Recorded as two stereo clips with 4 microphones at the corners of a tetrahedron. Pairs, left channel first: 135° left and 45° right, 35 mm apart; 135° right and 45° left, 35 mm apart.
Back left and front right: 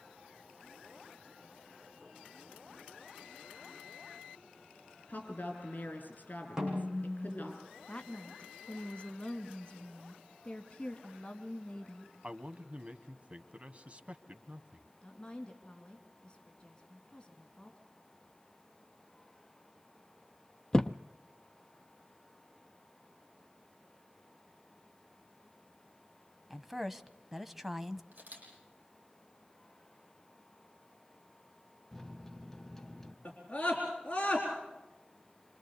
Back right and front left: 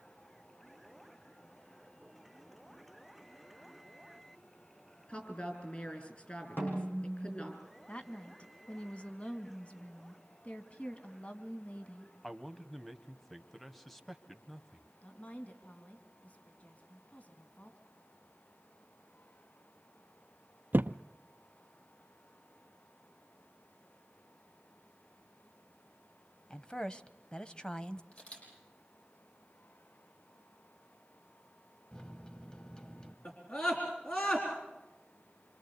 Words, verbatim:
Talk about the mayor's extravagance. It could not. That night, when he was alone in his room, there appeared a lovely lady. I wanted to make him think that I suspected nothing. Don't mind it, Polly, whispered Jasper. It wasn't your fault. And first, let us try and... Ah! Ah!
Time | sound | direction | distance
5.1 | a woman speaking | 170° left | 5.5 m
6.6 | a snare drum | 120° right | 8 m
7.9 | a woman speaking | 175° right | 2 m
12.2 | a man speaking | 55° right | 1.3 m
15.0 | a woman speaking | 170° right | 3 m
20.7 | a thud | 65° left | 0.7 m
26.5 | a woman speaking | 120° right | 1.0 m
28.1 | a camera shutter | 85° right | 8 m
31.9 | a microwave | 160° right | 1.0 m
33.2 | a scream | 170° right | 4 m